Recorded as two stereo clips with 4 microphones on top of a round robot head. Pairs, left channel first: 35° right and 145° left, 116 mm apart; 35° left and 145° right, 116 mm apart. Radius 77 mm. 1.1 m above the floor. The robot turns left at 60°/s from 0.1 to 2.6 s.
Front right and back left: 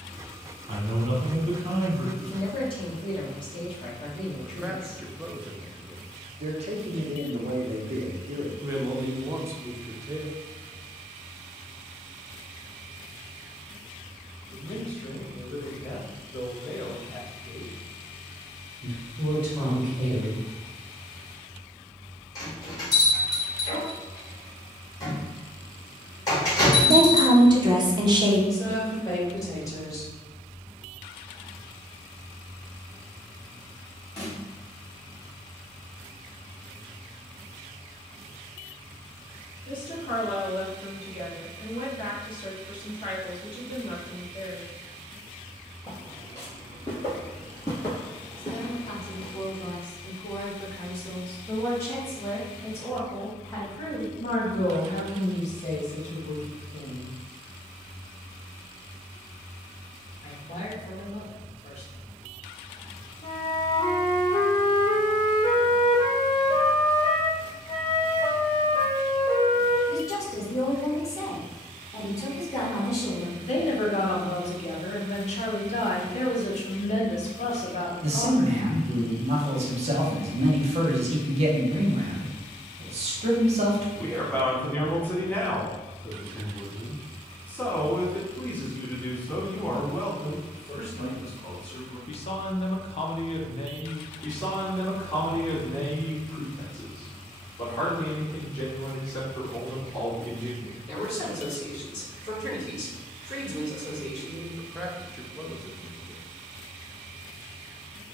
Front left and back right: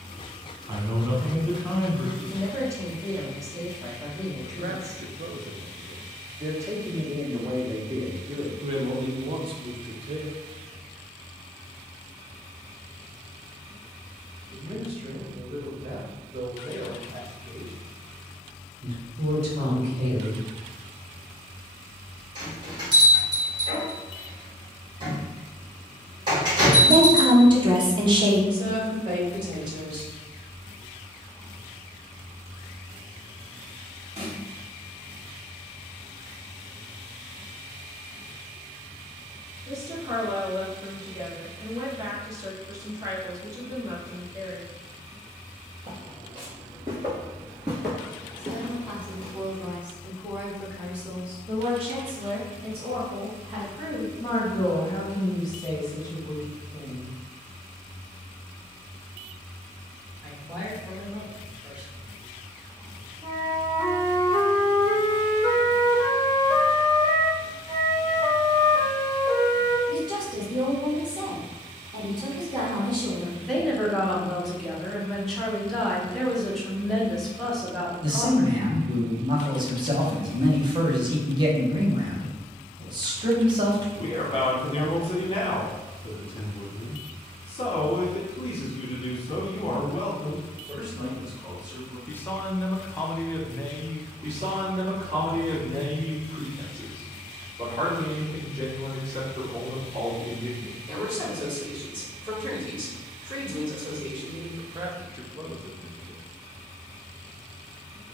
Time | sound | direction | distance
0.7 | a man speaking | 170° left | 1.3 m
2.2 | a man speaking | 55° right | 1.4 m
4.4 | a man speaking | 135° right | 0.5 m
6.4 | a man speaking | 155° left | 0.8 m
8.6 | a man speaking | 155° right | 0.8 m
14.5 | a man speaking | 115° right | 1.3 m
18.8 | a woman speaking | 115° right | 1.1 m
22.4 | a bell | 95° right | 1.6 m
26.8 | a woman speaking | straight behind | 0.7 m
28.5 | a woman speaking | 95° right | 1.6 m
34.2 | a snare drum | 95° right | 2.0 m
39.7 | a woman speaking | 80° right | 1.3 m
45.9 | footsteps | 105° right | 1.6 m
48.4 | a woman speaking | 65° right | 1.4 m
51.5 | a woman speaking | 105° right | 1.6 m
54.2 | a woman speaking | 20° right | 1.0 m
60.2 | a man speaking | 60° right | 1.3 m
63.2 | a flute | 80° right | 0.6 m
69.9 | a woman speaking | 95° right | 1.6 m
73.4 | a woman speaking | 50° right | 0.8 m
78.0 | a man speaking | 170° left | 1.0 m
84.0 | a man speaking | 35° left | 1.1 m
90.5 | a man speaking | 60° right | 1.6 m
92.1 | a man speaking | 35° right | 0.7 m
94.2 | a man speaking | 100° right | 2.0 m
100.9 | a man speaking | 65° right | 1.8 m
104.6 | a man speaking | 125° right | 0.7 m